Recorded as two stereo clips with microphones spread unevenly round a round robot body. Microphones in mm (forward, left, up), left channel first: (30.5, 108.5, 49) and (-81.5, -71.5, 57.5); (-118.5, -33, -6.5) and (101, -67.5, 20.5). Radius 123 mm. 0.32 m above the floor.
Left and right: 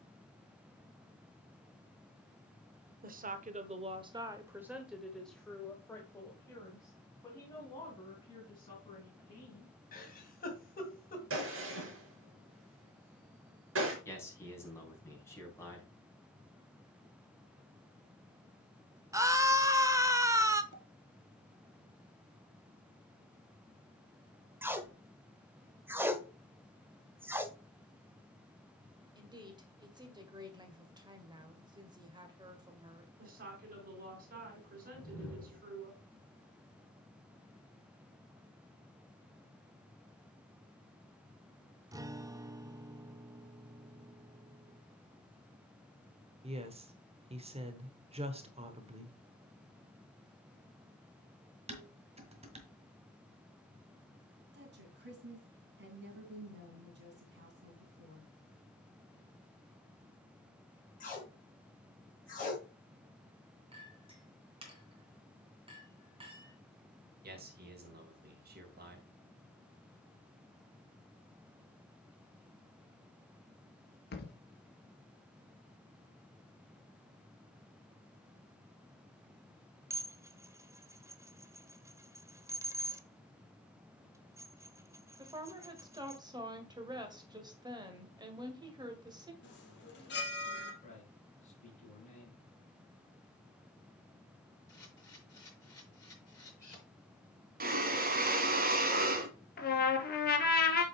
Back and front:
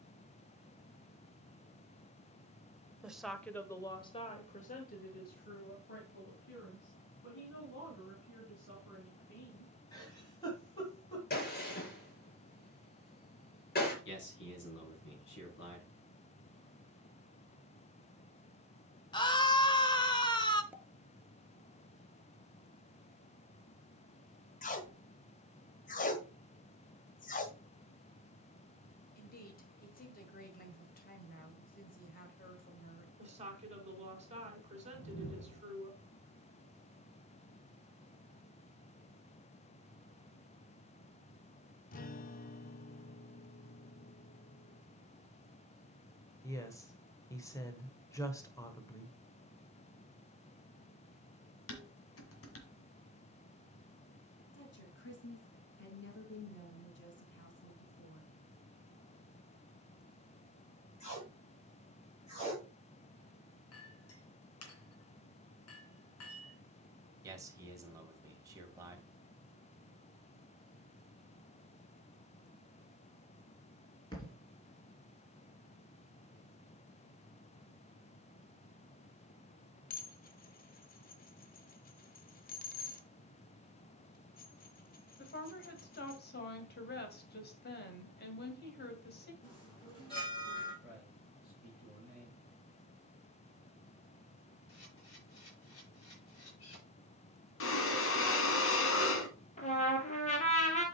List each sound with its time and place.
3.0 s a woman speaking: 100° right, 1.0 m; by 9.7 s 125° left, 3.5 m
9.9 s a giggle: 100° left, 2.5 m
11.3 s a gunshot: 145° right, 3.5 m
14.1 s a man speaking: 135° left, 3.5 m
19.1 s a scream: 175° left, 1.1 m
20.7 s a pop: 90° right, 1.1 m
24.6 s tape being pulled: 160° left, 1.1 m
29.1 s a woman speaking: 175° left, 1.9 m
33.2 s a woman speaking: 70° right, 3 m
34.9 s a whoosh: 150° left, 4 m
41.9 s a guitar: 165° left, 0.5 m
46.4 s a woman speaking: 145° right, 1.3 m
51.7 s dishes clattering: straight behind, 2.0 m
54.5 s a woman speaking: 155° right, 3 m
61.0 s tape being pulled: 110° left, 4 m
63.7 s a clink: 175° left, 2.5 m
67.2 s a man speaking: 85° right, 2.5 m
74.1 s a thud: 100° left, 1.9 m
79.9 s dishes clattering: 165° left, 0.9 m
85.2 s a woman speaking: 170° left, 2.0 m
89.4 s a chime: 95° left, 3.5 m
90.8 s a man speaking: 115° left, 5.5 m
94.7 s a camera shutter: 135° left, 5.5 m
97.6 s breathing: 170° right, 1.8 m
99.6 s a trumpet: 105° left, 1.3 m